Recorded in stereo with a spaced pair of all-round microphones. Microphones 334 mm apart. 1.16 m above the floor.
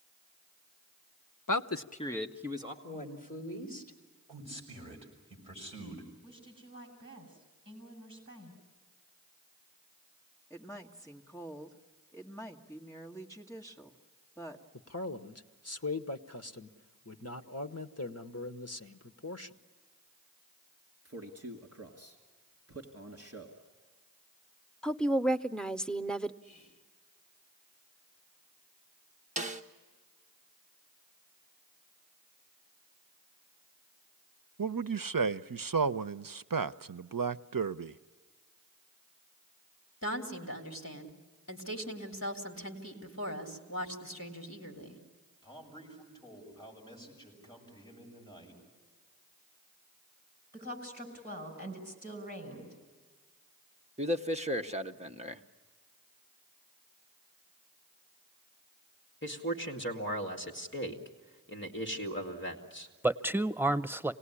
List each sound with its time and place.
1.5 s a man speaking: 70° left (ahead or behind), 0.8 m; by 2.7 s 15° right (ahead or behind), 1.8 m
2.8 s a woman speaking: 25° left (ahead or behind), 4 m
4.3 s a man speaking: 20° right (ahead or behind), 6.5 m
6.2 s a woman speaking: 45° left (ahead or behind), 7 m
10.5 s a woman speaking: 10° left (ahead or behind), 1.9 m
14.7 s a man speaking: 45° left (ahead or behind), 1.1 m
21.1 s a man speaking: 45° right (ahead or behind), 2.5 m
24.8 s a woman speaking: 5° left (ahead or behind), 0.6 m
26.4 s whispering: 20° left (ahead or behind), 4.5 m
29.4 s a snare drum: 20° right (ahead or behind), 1.2 m
34.6 s a man speaking: 75° right (ahead or behind), 0.6 m
40.0 s a woman speaking: 45° left (ahead or behind), 3.5 m
45.4 s a man speaking: 10° left (ahead or behind), 7 m
50.5 s a woman speaking: 30° right (ahead or behind), 6 m
54.0 s a man speaking: 20° right (ahead or behind), 1.1 m
59.2 s a man speaking: 35° left (ahead or behind), 2 m
63.0 s a man speaking: 5° right (ahead or behind), 0.6 m